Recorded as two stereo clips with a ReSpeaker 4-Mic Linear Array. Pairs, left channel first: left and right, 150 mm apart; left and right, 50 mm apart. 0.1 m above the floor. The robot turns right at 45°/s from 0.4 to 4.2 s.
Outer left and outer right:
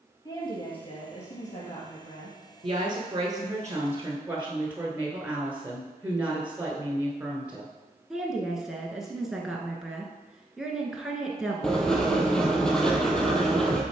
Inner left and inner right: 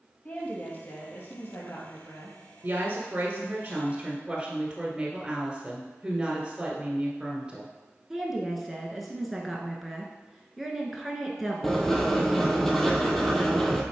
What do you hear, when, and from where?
0.2 s a woman speaking: 35° left, 2.5 m; by 2.4 s 125° left, 2.5 m
2.6 s a woman speaking: 95° right, 1.5 m; by 7.7 s 20° right, 1.5 m
8.1 s a woman speaking: 5° right (ahead or behind), 1.2 m
11.6 s writing: 5° left (ahead or behind), 1.0 m